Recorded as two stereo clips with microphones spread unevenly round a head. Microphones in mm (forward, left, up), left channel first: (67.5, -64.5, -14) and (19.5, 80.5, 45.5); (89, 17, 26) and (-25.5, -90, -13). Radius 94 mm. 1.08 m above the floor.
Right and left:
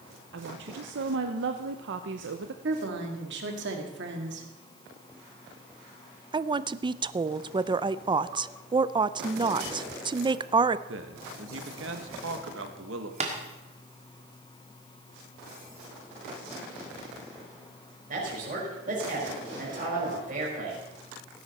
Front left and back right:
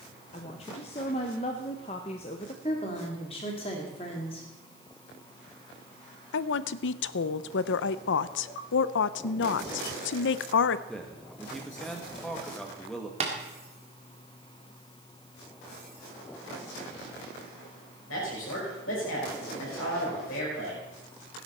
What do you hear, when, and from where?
0.3 s a woman speaking: 105° left, 0.8 m
2.6 s a woman speaking: 105° left, 2 m
6.3 s a woman speaking: 40° left, 0.5 m
10.9 s a man speaking: 135° left, 1.4 m
13.2 s tapping: 160° left, 1.6 m
18.1 s a man speaking: 70° left, 5.5 m